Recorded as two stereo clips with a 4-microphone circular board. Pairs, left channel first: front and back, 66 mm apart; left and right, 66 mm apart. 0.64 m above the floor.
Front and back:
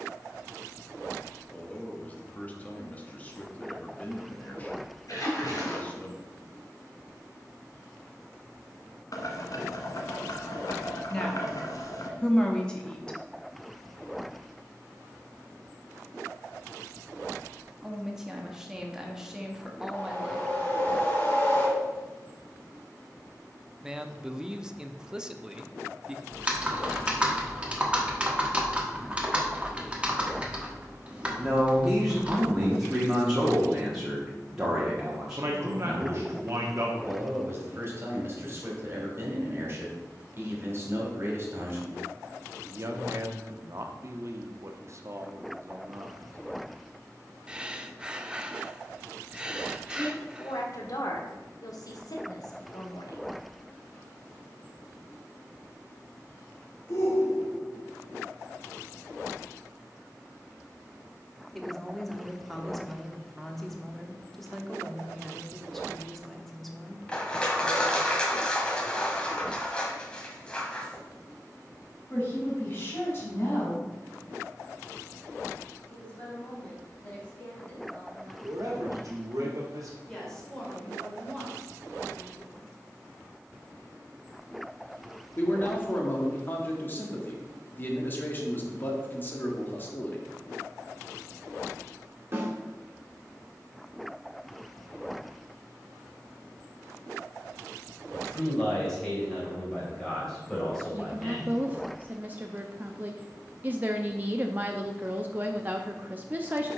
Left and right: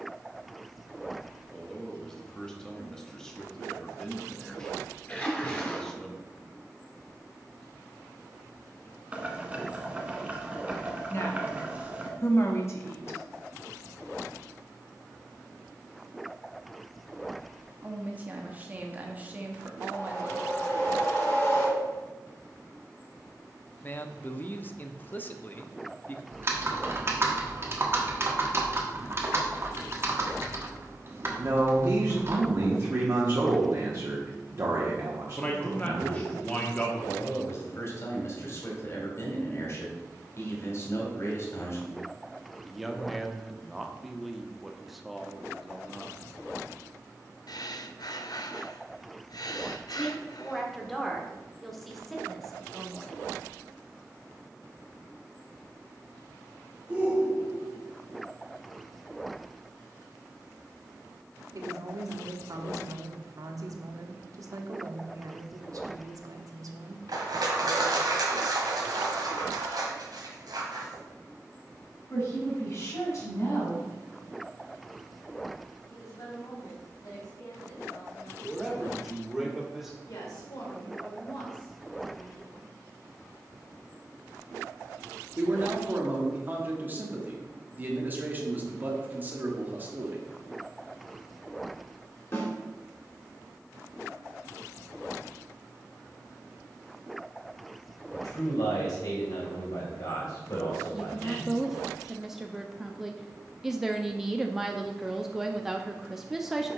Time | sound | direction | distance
1.5 | a man speaking | 20° left | 1.1 m
5.1 | a splash | 25° left | 3 m
9.1 | boiling | 20° right | 1.2 m
11.1 | a woman speaking | 70° left | 1.0 m
17.8 | a woman speaking | 105° right | 1.1 m
19.9 | a whoosh | 45° left | 1.6 m
23.8 | a man speaking | 110° left | 0.6 m
26.3 | typing on a keyboard | 115° right | 1.1 m
31.4 | a man speaking | 105° right | 1.4 m
35.4 | a man speaking | 150° left | 0.9 m
37.0 | a man speaking | 135° left | 2.5 m
42.6 | a man speaking | 175° right | 0.8 m
47.5 | breathing | 105° left | 0.6 m
49.9 | a woman speaking | straight ahead | 1.4 m
56.9 | a shout | 30° right | 2 m
61.5 | a woman speaking | 85° right | 1.0 m
67.1 | crushing | 75° right | 1.3 m
72.1 | a woman speaking | 50° left | 4 m
75.9 | a woman speaking | 65° left | 4 m
78.4 | a man speaking | 175° right | 1.5 m
80.1 | a woman speaking | 80° left | 3 m
85.4 | a man speaking | 45° right | 1.5 m
92.3 | a snare drum | 130° left | 2 m
98.1 | a man speaking | 80° left | 3.5 m
100.9 | a woman speaking | 165° right | 0.6 m